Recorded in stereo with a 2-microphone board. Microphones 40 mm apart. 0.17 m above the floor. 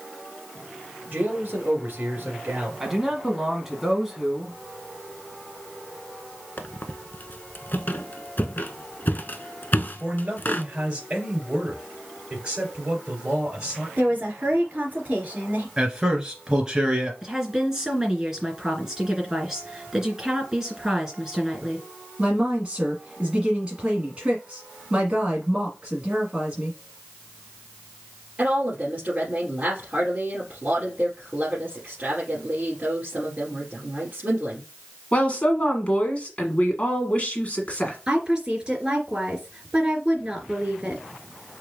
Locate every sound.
1.1 s a man speaking: 50° right (ahead or behind), 2.5 m
2.8 s a man speaking: 10° right (ahead or behind), 1.2 m
6.6 s a squeak: 50° left (ahead or behind), 0.6 m
10.0 s a man speaking: 35° right (ahead or behind), 3 m
14.0 s a woman speaking: 40° right (ahead or behind), 2.5 m
15.8 s a man speaking: 20° right (ahead or behind), 2 m
17.2 s a woman speaking: 15° right (ahead or behind), 2.5 m
22.2 s a woman speaking: 25° right (ahead or behind), 1.5 m
28.4 s a woman speaking: 35° right (ahead or behind), 2 m
35.1 s a woman speaking: 35° left (ahead or behind), 1.5 m
38.1 s a woman speaking: 25° right (ahead or behind), 3 m